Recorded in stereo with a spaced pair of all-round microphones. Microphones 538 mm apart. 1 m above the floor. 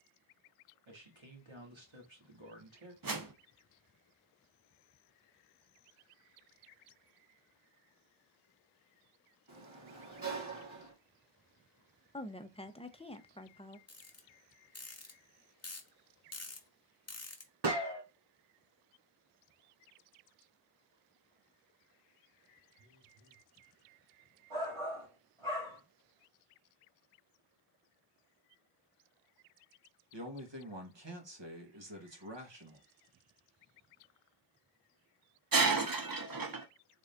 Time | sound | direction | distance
0.9 | a man speaking | 60° right (ahead or behind) | 1.6 m
3.0 | a whoosh | 40° right (ahead or behind) | 0.6 m
9.5 | a sliding door | 60° right (ahead or behind) | 1.9 m
12.1 | a woman speaking | 10° left (ahead or behind) | 0.5 m
13.9 | a rattle | 30° left (ahead or behind) | 0.6 m
17.6 | a gunshot | 50° right (ahead or behind) | 0.8 m
22.8 | a phone buzzing | 60° right (ahead or behind) | 1.6 m
24.5 | a shout | 75° right (ahead or behind) | 2.5 m
30.1 | a man speaking | 50° right (ahead or behind) | 1.3 m
35.5 | breaking glass | 40° right (ahead or behind) | 0.6 m